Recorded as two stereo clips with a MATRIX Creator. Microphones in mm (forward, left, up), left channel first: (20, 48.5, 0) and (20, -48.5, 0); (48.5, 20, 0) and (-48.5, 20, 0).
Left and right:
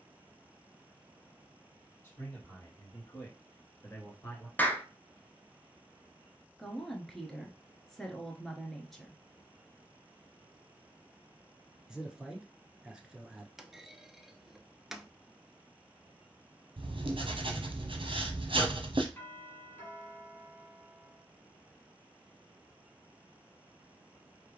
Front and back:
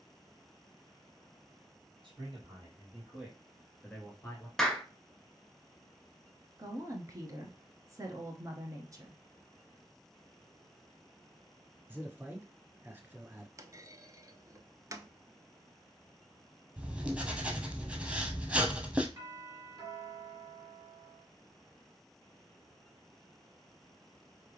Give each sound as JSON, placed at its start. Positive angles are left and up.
{"t": 2.0, "sound": "a man speaking", "azimuth_deg": 145, "distance_m": 2.5}
{"t": 4.6, "sound": "a clap", "azimuth_deg": 75, "distance_m": 0.9}
{"t": 6.6, "sound": "a woman speaking", "azimuth_deg": 175, "distance_m": 1.2}
{"t": 11.9, "sound": "a man speaking", "azimuth_deg": -160, "distance_m": 1.1}
{"t": 13.6, "sound": "a clunk", "azimuth_deg": -170, "distance_m": 0.5}
{"t": 16.8, "sound": "writing", "azimuth_deg": -105, "distance_m": 0.9}
{"t": 19.2, "sound": "a doorbell", "azimuth_deg": 145, "distance_m": 3.0}